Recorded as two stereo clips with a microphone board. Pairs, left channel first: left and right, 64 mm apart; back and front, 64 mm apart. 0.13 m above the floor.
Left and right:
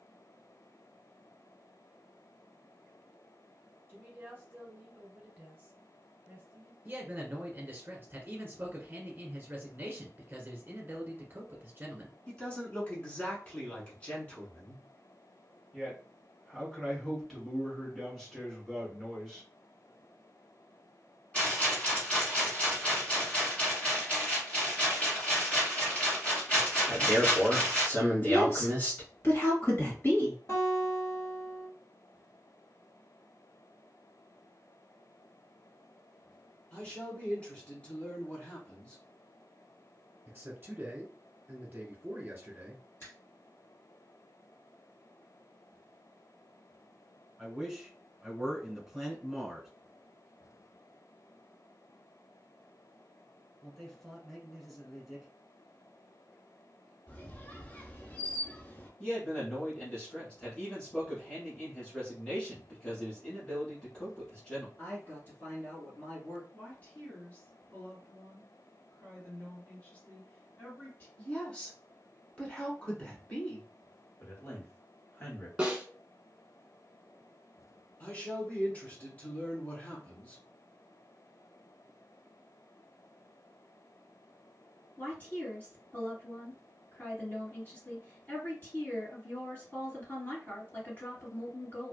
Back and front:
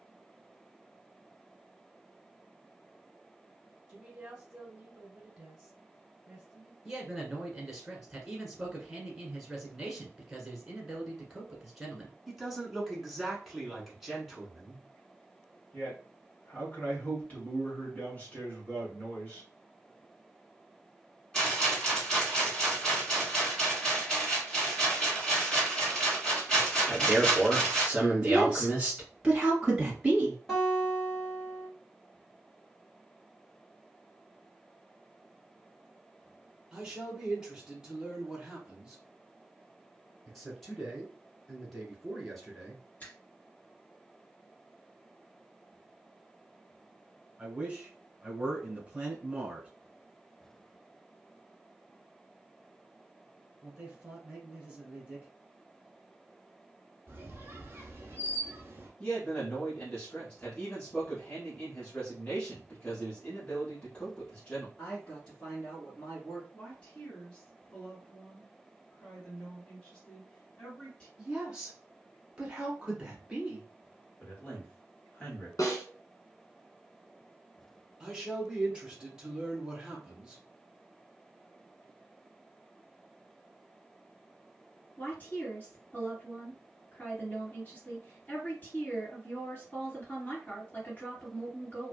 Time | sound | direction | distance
3.9 | a woman speaking | 60° right | 1.2 m
6.8 | a man speaking | 70° right | 1.2 m
12.3 | a man speaking | 80° left | 1.0 m
15.7 | a man speaking | 165° left | 1.5 m
21.3 | a rattle | 120° left | 1.8 m
26.9 | a man speaking | 50° left | 1.5 m
28.2 | a woman speaking | 65° left | 2.0 m
30.5 | a guitar | 90° left | 1.7 m
36.7 | a man speaking | 60° left | 1.3 m
40.3 | a man speaking | 85° right | 1.2 m
43.0 | a finger snap | 125° left | 2.0 m
47.4 | a man speaking | 20° right | 1.1 m
53.6 | a man speaking | 5° left | 1.1 m
57.1 | a squeak | 35° left | 0.6 m
59.0 | a man speaking | 145° left | 1.1 m
64.8 | a man speaking | 115° left | 1.4 m
66.5 | a woman speaking | 120° left | 1.8 m
71.2 | a woman speaking | 45° left | 1.3 m
74.2 | a man speaking | 125° left | 1.6 m
75.6 | a snare drum | 165° right | 1.1 m
78.0 | a man speaking | 60° left | 1.1 m
85.0 | a woman speaking | 130° left | 2.0 m